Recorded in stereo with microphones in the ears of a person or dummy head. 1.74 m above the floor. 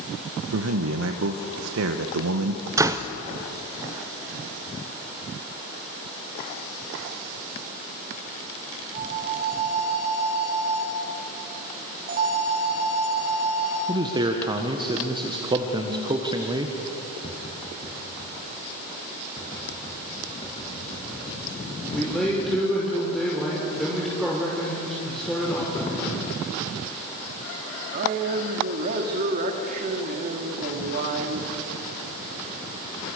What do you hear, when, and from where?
0.5 s a man speaking: 75° right (ahead or behind), 1.5 m
2.8 s a door slam: 20° right (ahead or behind), 0.7 m
8.9 s a phone ringing: 50° right (ahead or behind), 8.5 m
13.9 s a man speaking: 30° right (ahead or behind), 1.6 m
17.2 s tapping: 35° left (ahead or behind), 7.5 m
21.9 s a man speaking: 10° left (ahead or behind), 5 m
27.9 s a man speaking: 55° right (ahead or behind), 3 m